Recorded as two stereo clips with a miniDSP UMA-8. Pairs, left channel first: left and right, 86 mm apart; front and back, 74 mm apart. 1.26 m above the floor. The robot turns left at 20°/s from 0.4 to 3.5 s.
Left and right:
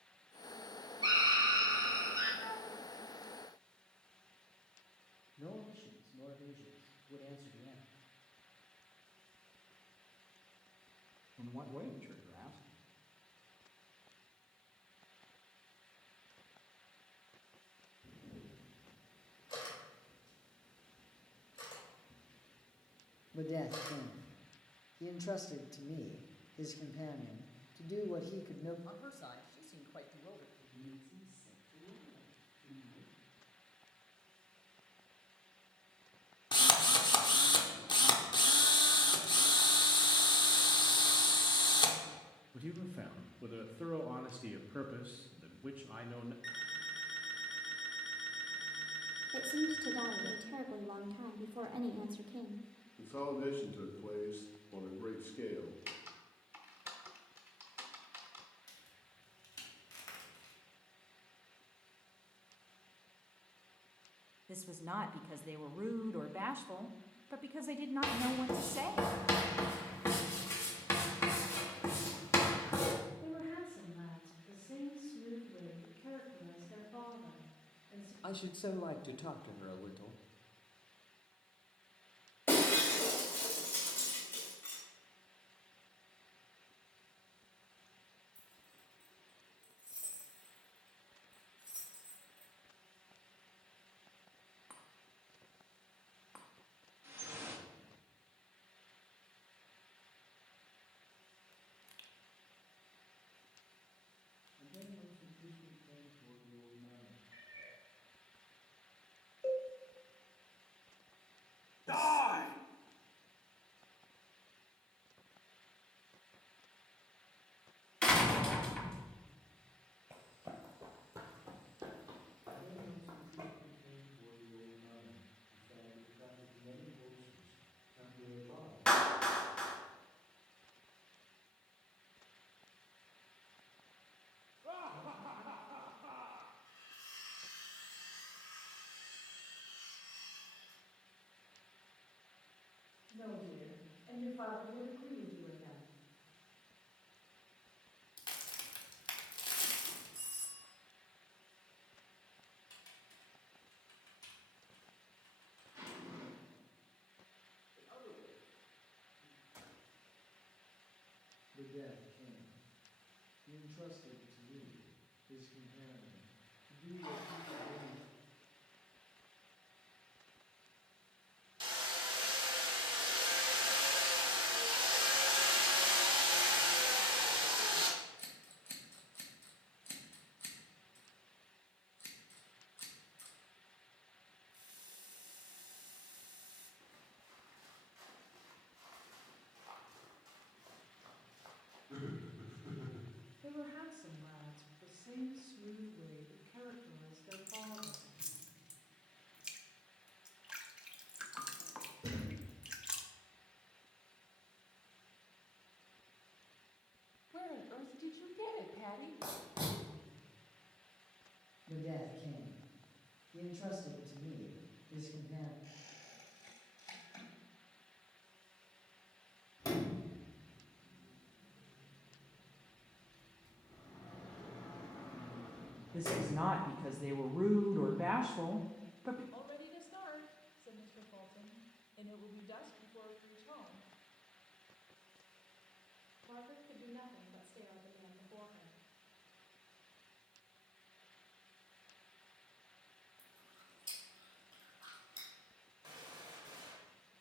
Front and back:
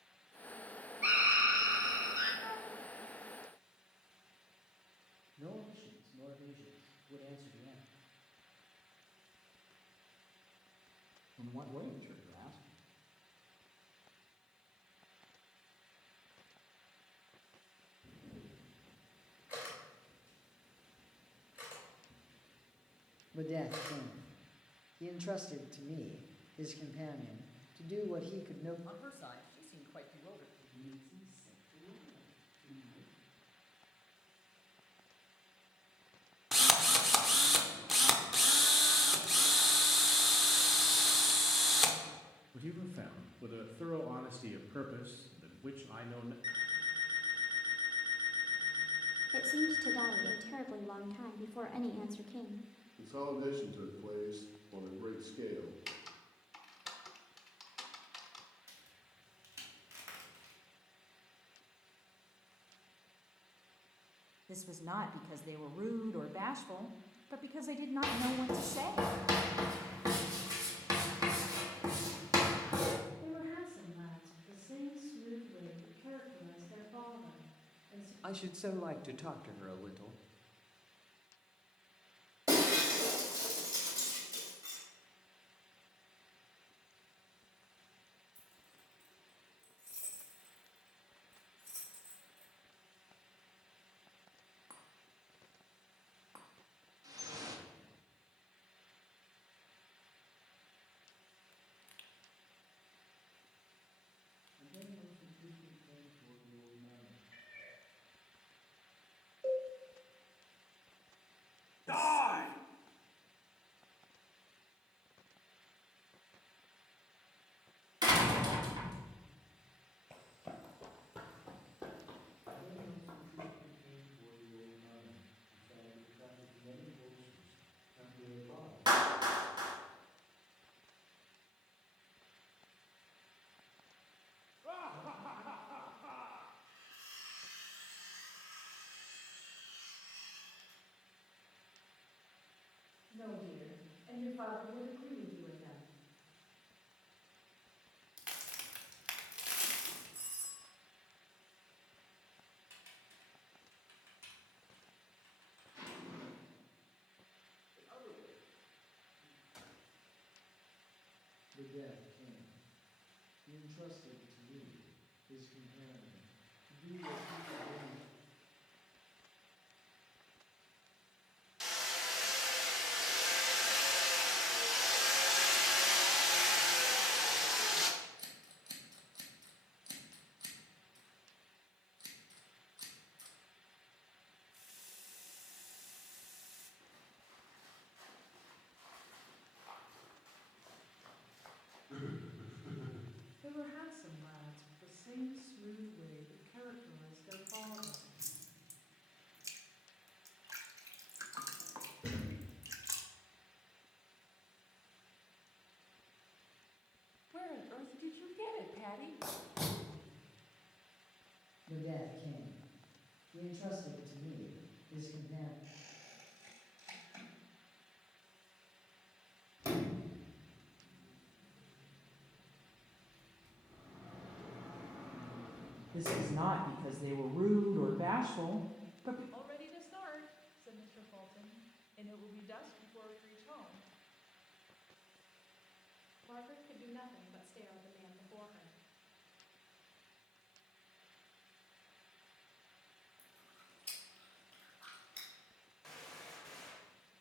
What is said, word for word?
No omissions nor evasions would answer the end. In what way, Trigger asked? Ledeth grinned. He entrusted to me, his companion, to do what he could know. On her side, she seemed quite bewildered. What you have found, with a thorough honesty of purpose, than which I know no- It seemed to die a terribly long time before any answer came. Consolidation took place on a great scale. This was not because they were rude or bashful, but because they did not know what to say. They were handsome lads with the same smooth way that characterized their father. I should so like to talk to her a little. Die! No, dear, and your father would agree with you with that. The death came. He entrusted to me, his companion, to do what he could do. They were handsome lads with the same smooth way that characterized their father. Where on earth did you get it, Patty? The dad came. He entrusted it to me, his companion. This was not because they were rude or bashful, but all ready to start, said Mister Fulton, and it will be dusk before we reach home. Margaret could do nothing but stare at the man before her.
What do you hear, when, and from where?
1.0 s a scream: 115° right, 1.7 m; by 2.3 s 140° right, 1.7 m
2.4 s a flute: 50° left, 0.6 m; by 2.8 s 40° left, 0.6 m
5.4 s a man speaking: 140° left, 0.6 m
11.4 s a man speaking: 155° right, 0.8 m
18.0 s a camera shutter: 110° left, 3 m
23.3 s a man speaking: 105° left, 0.5 m
28.9 s a man speaking: 55° left, 0.7 m
30.6 s a woman speaking: 115° left, 2.5 m
36.5 s a drill: 90° left, 0.7 m
42.5 s a man speaking: 145° right, 0.5 m
46.4 s an alarm clock: 175° right, 1.5 m
49.3 s a woman speaking: 80° right, 0.6 m
53.0 s a man speaking: 155° left, 1.1 m
55.9 s typing on a keyboard: 95° right, 1.0 m
58.7 s a crack: 130° left, 1.6 m
64.5 s a woman speaking: 145° right, 0.5 m
68.0 s writing: 145° left, 1.5 m
73.2 s a woman speaking: 150° left, 2.5 m
78.2 s a man speaking: 100° left, 0.6 m
82.5 s breaking glass: 150° left, 2.0 m
88.3 s keys jangling: 120° right, 1.9 m
94.7 s a chime: 170° right, 0.9 m
97.0 s dripping: 150° right, 0.9 m
101.5 s a pop: 60° right, 0.7 m
104.6 s a man speaking: 160° left, 1.3 m
107.3 s a cat meowing: 115° right, 2.5 m
109.4 s a cowbell: 140° left, 1.1 m
111.9 s a shout: 50° left, 0.7 m
118.0 s a door slam: 170° left, 1.7 m
120.1 s running footsteps: 75° right, 1.4 m; by 123.5 s 130° right, 3 m
122.5 s a man speaking: 115° right, 3.5 m
128.9 s a clap: 170° left, 1.6 m
134.6 s laughter: 105° right, 0.6 m
136.7 s cutlery clinking: 140° left, 3.5 m
143.1 s a woman speaking: 105° left, 2.5 m
148.2 s a crack: 105° left, 1.0 m
150.1 s a doorbell: 120° left, 2.5 m
152.7 s typing on a keyboard: 125° left, 1.7 m
155.7 s a zipper: 135° right, 3.5 m
157.8 s a man speaking: 110° left, 1.2 m
159.5 s a gunshot: 100° right, 1.3 m
161.5 s a man speaking: 160° right, 1.0 m
166.9 s a splash: 90° left, 2 m
171.6 s hammering: 95° right, 1.1 m
178.0 s scissors: 150° left, 1.2 m
184.5 s a running tap: 95° right, 0.9 m
186.8 s footsteps: 145° right, 3 m; by 191.8 s 85° right, 2.5 m
191.9 s laughter: 130° right, 3 m
193.4 s a woman speaking: 125° right, 1.3 m
197.3 s dripping: 165° right, 0.7 m
202.0 s a thud: 110° right, 3.5 m
207.3 s a woman speaking: 55° left, 0.7 m
209.2 s writing: 85° right, 1.4 m
211.7 s a man speaking: 160° right, 2 m
215.6 s a squeak: 130° left, 3.5 m
219.6 s a sliding door: 135° left, 2.5 m
225.9 s a woman speaking: 165° right, 0.7 m
229.3 s a woman speaking: 75° left, 0.8 m
236.2 s a woman speaking: 90° right, 1.0 m
243.2 s chewing: 75° right, 2.5 m
245.8 s a gunshot: 80° right, 1.1 m